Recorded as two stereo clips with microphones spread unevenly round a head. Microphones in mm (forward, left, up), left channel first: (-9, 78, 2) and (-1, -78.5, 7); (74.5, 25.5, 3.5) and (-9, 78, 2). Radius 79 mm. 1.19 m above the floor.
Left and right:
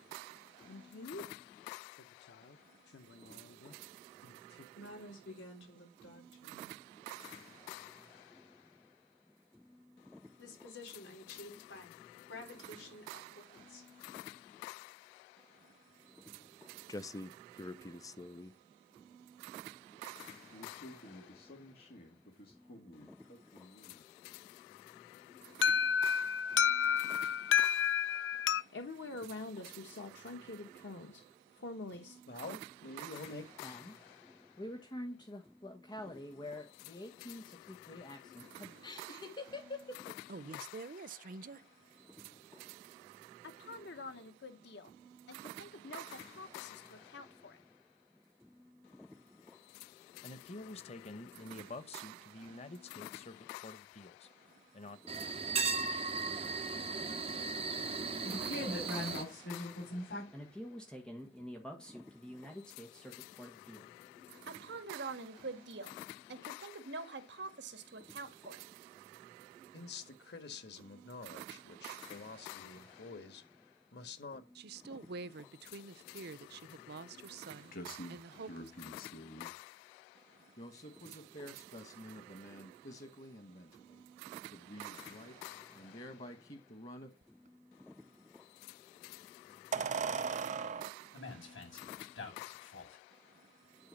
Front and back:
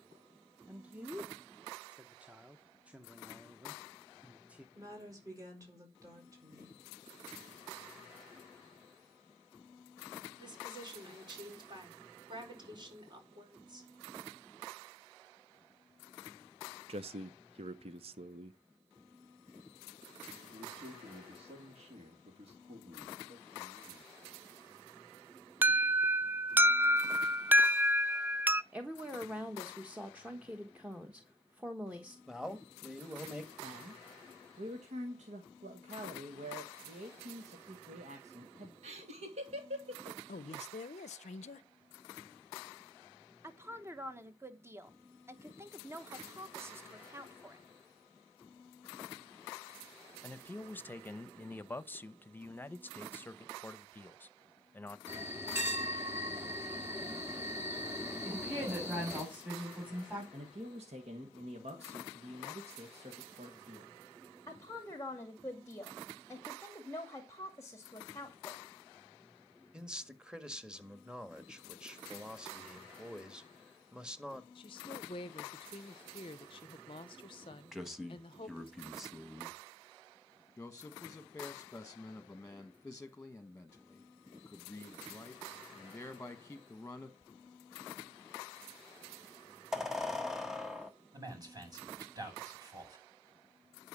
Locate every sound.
0.7 s a man speaking: 70° left, 0.8 m
4.8 s a woman speaking: 95° left, 5.5 m
10.4 s a woman speaking: 105° left, 4.5 m
16.9 s a man speaking: 160° left, 0.6 m
20.5 s a man speaking: 125° left, 2.5 m
25.6 s an alarm: 75° left, 0.5 m
28.7 s a woman speaking: 70° left, 1.2 m
32.3 s a man speaking: 65° left, 1.6 m
33.6 s a man speaking: 155° left, 1.3 m
38.8 s laughter: 155° left, 2.5 m
40.3 s a man speaking: 45° right, 0.5 m
43.4 s a woman speaking: 85° left, 1.3 m
50.2 s a man speaking: 40° left, 0.9 m
55.1 s a bell: 140° right, 1.2 m
58.2 s a woman speaking: 75° left, 4.5 m
60.3 s a man speaking: 175° left, 1.7 m
64.5 s a woman speaking: 105° right, 1.6 m
69.7 s a man speaking: 65° left, 1.6 m
74.5 s a woman speaking: 80° right, 0.7 m
77.7 s a man speaking: 60° left, 2 m
80.6 s a man speaking: 40° left, 1.2 m
87.2 s a squeak: 125° right, 0.6 m
91.1 s a man speaking: 95° left, 7.5 m